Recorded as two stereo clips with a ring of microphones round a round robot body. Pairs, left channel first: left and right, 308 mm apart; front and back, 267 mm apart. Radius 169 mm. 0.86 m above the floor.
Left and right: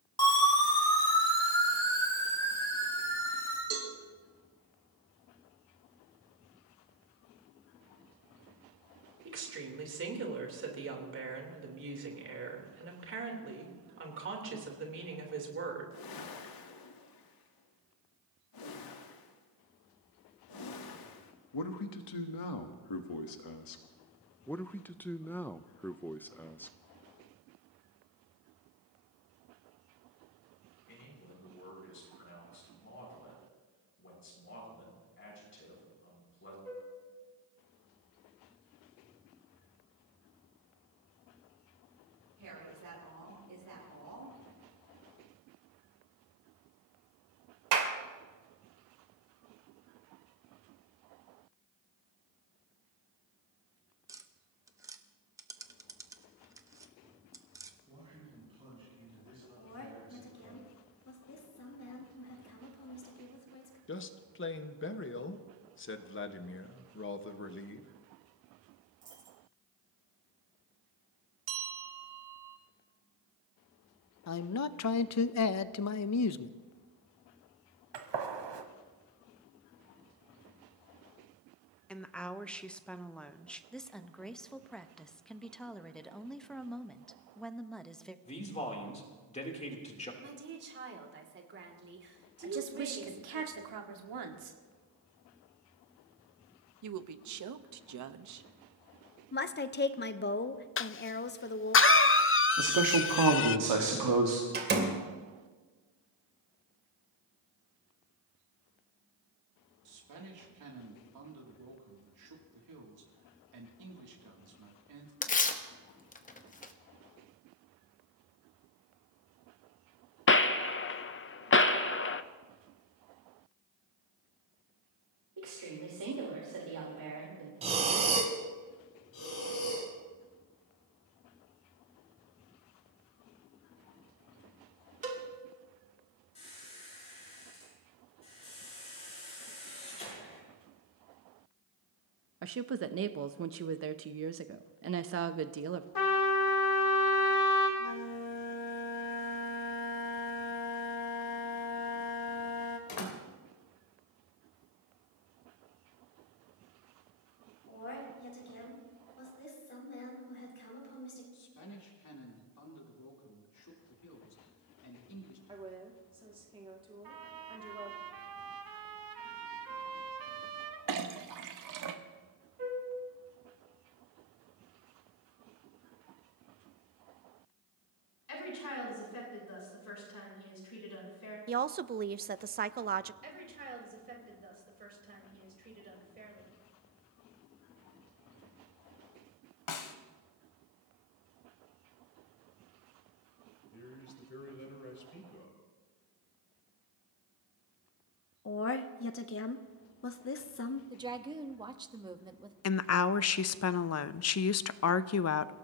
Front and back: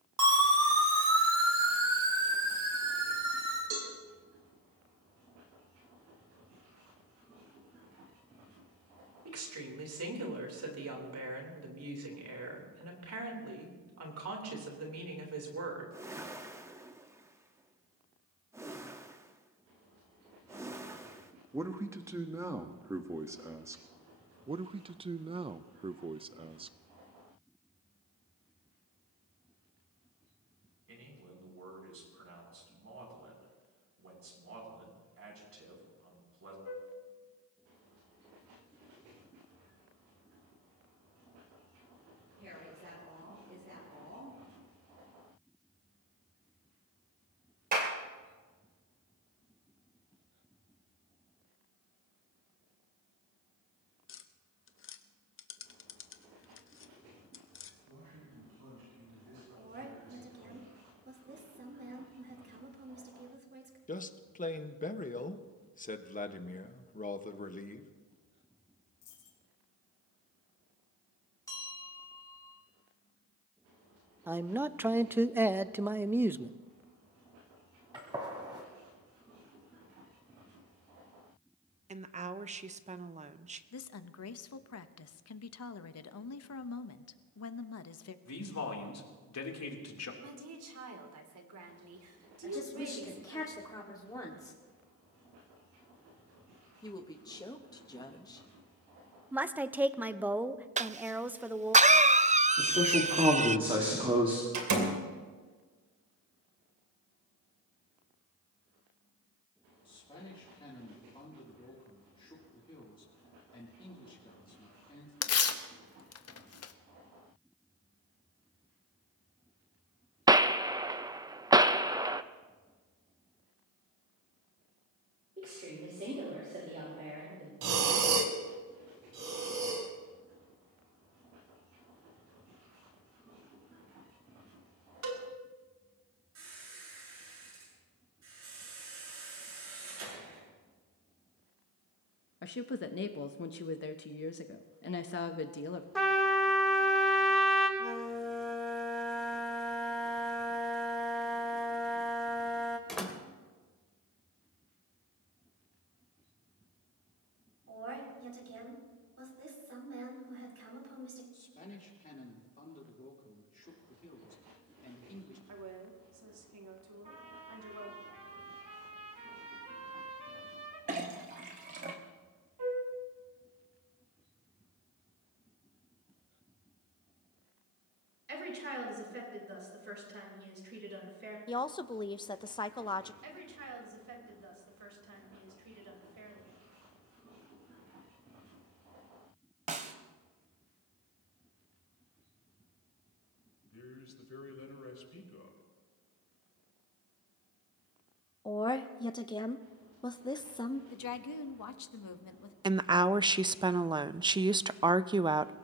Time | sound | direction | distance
0.2 | a siren | 165° left | 7 m
3.7 | a cowbell | 135° right | 5 m
9.2 | a woman speaking | 140° right | 3.5 m
15.9 | a whoosh | 100° left | 1.3 m
21.5 | a man speaking | 100° left | 1.2 m
24.5 | a man speaking | 160° left | 0.6 m
30.9 | a man speaking | 145° left | 7 m
36.6 | a flute | 5° left | 2.5 m
42.4 | a woman speaking | 120° right | 9.5 m
47.7 | a clap | 115° right | 2.5 m
54.1 | tapping | 15° right | 1.0 m
57.9 | a man speaking | 165° right | 6.5 m
59.6 | a woman speaking | 130° left | 3.5 m
63.9 | a man speaking | 55° left | 1.2 m
69.0 | a dropped coin | 35° right | 5.5 m
71.5 | a bell | 80° right | 1.7 m
74.3 | a man speaking | 100° left | 0.7 m
77.9 | a gunshot | 105° right | 1.7 m
81.9 | a woman speaking | 170° left | 0.8 m
83.7 | a woman speaking | straight ahead | 0.9 m
88.2 | a man speaking | 20° left | 3 m
90.2 | a woman speaking | 145° right | 2.5 m
92.4 | a woman speaking | 80° right | 1.8 m
96.8 | a woman speaking | 75° right | 1.1 m
99.3 | a woman speaking | 100° left | 0.8 m
100.8 | a cough | 120° left | 0.6 m
102.6 | a man speaking | 110° right | 1.6 m
104.5 | a door slam | 150° right | 2.5 m
109.8 | a man speaking | 75° right | 2.5 m
115.2 | tearing paper | 25° left | 1.1 m
120.3 | a gunshot | 110° left | 0.7 m
125.4 | a woman speaking | 115° right | 3.5 m
127.6 | breathing | 160° right | 1.3 m
129.1 | breathing | 135° left | 9.5 m
135.0 | a cowbell | 155° right | 2.5 m
136.3 | a squeak | 160° left | 7 m
142.4 | a woman speaking | 45° right | 0.7 m
145.9 | a trumpet | 90° left | 3 m
147.8 | a flute | 90° left | 2.5 m
152.9 | a door slam | 90° left | 2.5 m
157.7 | a woman speaking | 145° left | 6 m
161.3 | a man speaking | 60° left | 3 m
165.5 | a woman speaking | 165° right | 2 m
167.0 | a trumpet | 110° right | 1.6 m
170.9 | a clink | 115° right | 1.3 m
172.6 | a flute | 150° right | 3.5 m
178.3 | a woman speaking | 130° left | 8 m
181.5 | a woman speaking | 60° right | 0.5 m
183.2 | a woman speaking | 155° right | 4 m
189.7 | a snare drum | 120° left | 1.2 m
193.7 | a man speaking | 35° left | 4 m
198.4 | a woman speaking | 70° left | 0.8 m
200.9 | a woman speaking | 15° right | 1.1 m
202.6 | a woman speaking | 110° left | 0.6 m